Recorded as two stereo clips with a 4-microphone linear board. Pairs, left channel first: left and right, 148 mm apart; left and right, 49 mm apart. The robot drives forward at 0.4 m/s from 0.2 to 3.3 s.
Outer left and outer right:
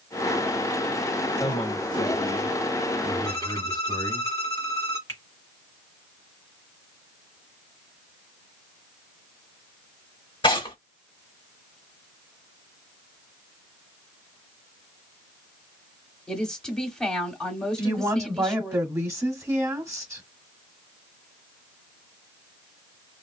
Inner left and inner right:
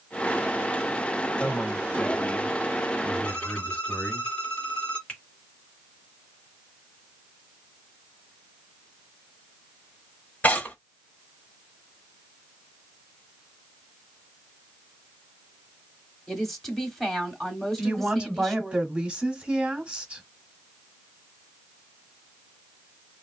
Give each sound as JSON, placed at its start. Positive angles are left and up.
{"t": 1.4, "sound": "a man speaking", "side_deg": 30, "distance_m": 1.1}
{"t": 3.2, "sound": "a violin", "side_deg": 20, "distance_m": 2.0}
{"t": 5.1, "sound": "a finger snap", "side_deg": 20, "distance_m": 2.5}
{"t": 10.4, "sound": "tearing paper", "side_deg": 35, "distance_m": 1.1}
{"t": 16.3, "sound": "a woman speaking", "side_deg": 5, "distance_m": 1.2}
{"t": 17.8, "sound": "a woman speaking", "side_deg": -20, "distance_m": 1.2}